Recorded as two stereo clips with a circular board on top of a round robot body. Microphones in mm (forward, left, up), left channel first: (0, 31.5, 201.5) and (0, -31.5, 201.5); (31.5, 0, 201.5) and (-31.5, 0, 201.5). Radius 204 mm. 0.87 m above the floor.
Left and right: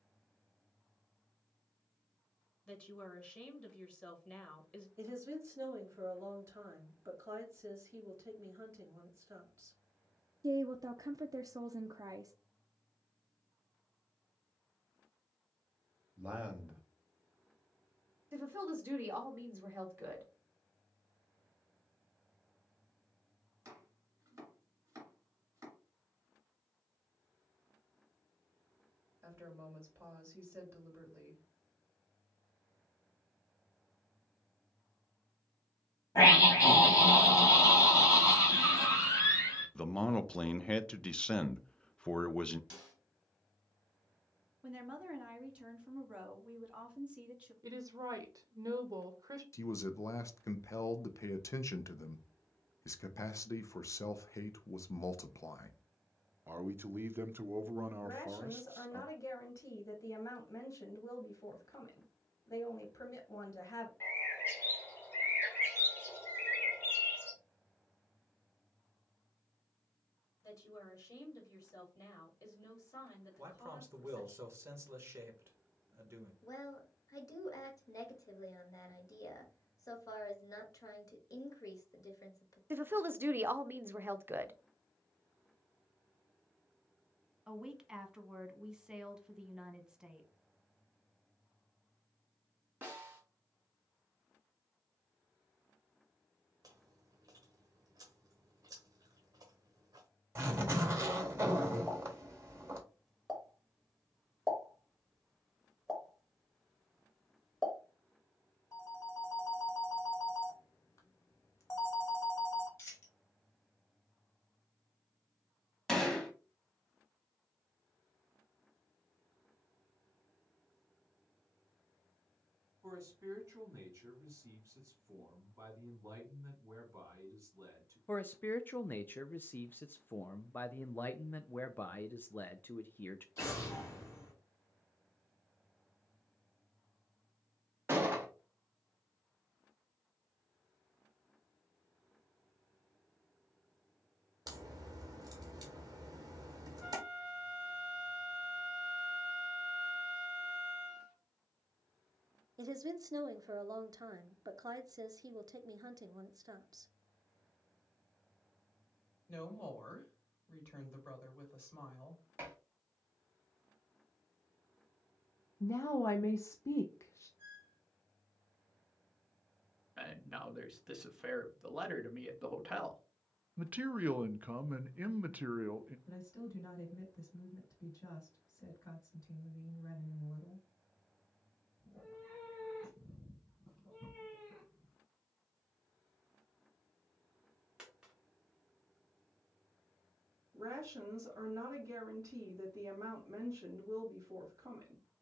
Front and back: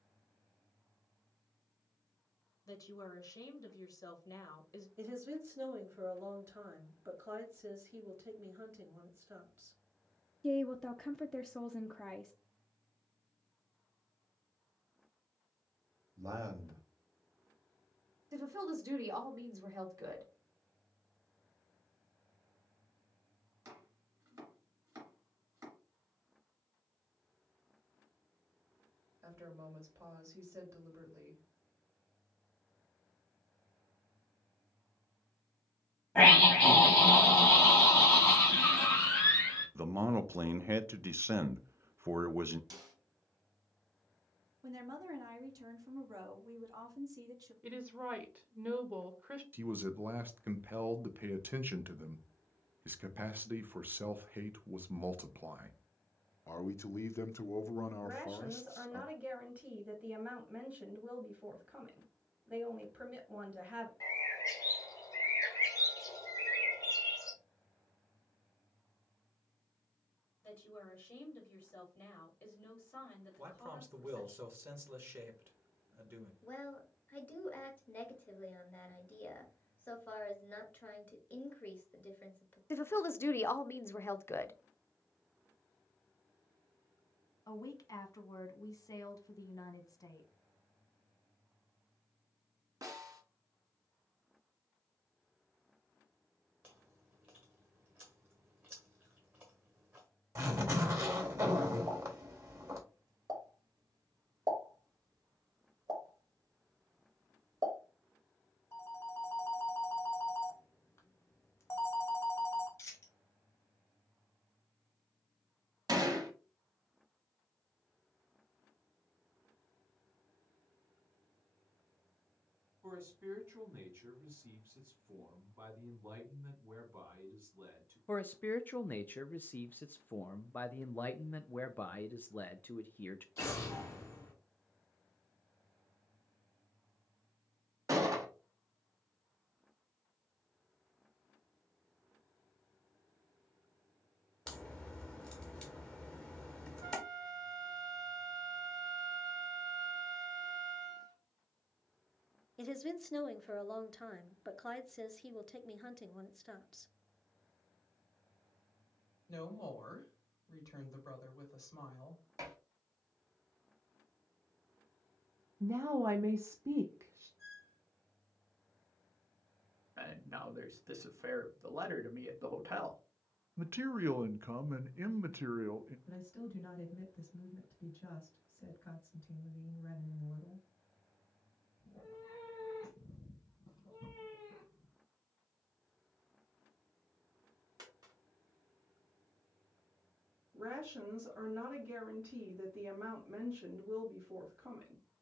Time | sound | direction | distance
2.7 | a woman speaking | 20° left | 1.7 m
5.0 | a woman speaking | 135° right | 2.5 m
10.4 | a woman speaking | 90° right | 0.6 m
16.2 | a man speaking | 155° right | 1.6 m
18.3 | a woman speaking | 145° right | 2 m
23.6 | chopping | 135° right | 2 m
29.2 | a woman speaking | 140° right | 2.5 m
36.1 | a scream | 70° left | 1.9 m
39.8 | a man speaking | 160° left | 0.6 m
42.7 | a snare drum | 160° right | 2.5 m
44.6 | a woman speaking | 160° right | 1.7 m
47.6 | a woman speaking | 115° right | 1.0 m
49.5 | a man speaking | 125° left | 0.6 m
56.5 | a man speaking | 40° right | 0.6 m
58.0 | a woman speaking | 115° left | 1.4 m
64.0 | a bird | 35° left | 1.2 m
70.4 | a woman speaking | 55° left | 2.5 m
73.4 | a man speaking | 130° right | 1.6 m
76.4 | a woman speaking | 65° left | 1.7 m
82.7 | a woman speaking | 40° right | 0.7 m
87.5 | a woman speaking | 10° right | 1.2 m
92.8 | a snare drum | 150° right | 1.6 m
96.6 | chewing | 120° right | 1.2 m
100.3 | a zipper | 140° right | 2.5 m
101.9 | a pop | 175° right | 1.7 m
108.7 | a phone ringing | 50° left | 1.0 m
112.8 | a dropped coin | 45° left | 1.3 m
115.9 | a gunshot | 175° left | 1.6 m
122.8 | a man speaking | 130° right | 2.5 m
128.1 | a man speaking | 50° left | 0.6 m
133.4 | an explosion | 50° left | 2 m
137.9 | a gunshot | 145° right | 1.0 m
144.5 | a crack | 80° right | 0.7 m
146.8 | a flute | 160° right | 1.3 m
152.6 | a woman speaking | 85° right | 0.7 m
159.3 | a woman speaking | 35° left | 2.5 m
162.4 | dishes clattering | 145° right | 1.5 m
165.6 | a woman speaking | 135° left | 0.5 m
167.4 | a squeak | 140° right | 2 m
170.0 | a man speaking | 165° right | 1.2 m
173.6 | a man speaking | 145° right | 0.7 m
176.1 | a woman speaking | 60° left | 3 m
181.8 | a cat meowing | 15° left | 2.0 m
187.8 | a dropped coin | 165° right | 1.2 m
190.5 | a woman speaking | 130° right | 2.0 m